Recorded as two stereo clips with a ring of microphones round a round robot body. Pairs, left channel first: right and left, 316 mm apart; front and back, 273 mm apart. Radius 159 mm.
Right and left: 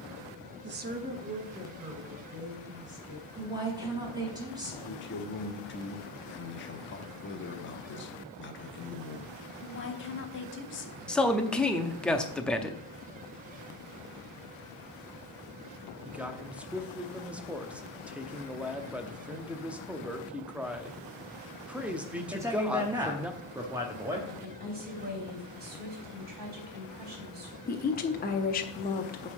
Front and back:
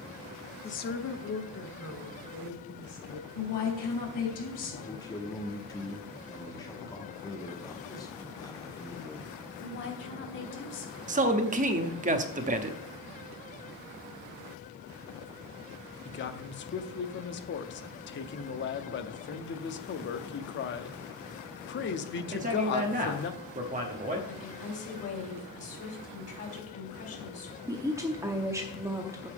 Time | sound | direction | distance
0.6 | a woman speaking | 60° left | 0.8 m
3.3 | a woman speaking | 15° left | 3.5 m
4.9 | a man speaking | 70° right | 1.0 m
9.6 | a woman speaking | 45° right | 1.2 m
11.1 | a man speaking | 175° right | 0.6 m
16.1 | a man speaking | 5° left | 0.7 m
22.3 | a man speaking | 160° left | 0.8 m
24.3 | a woman speaking | 30° left | 2.5 m
27.7 | a woman speaking | 110° right | 0.6 m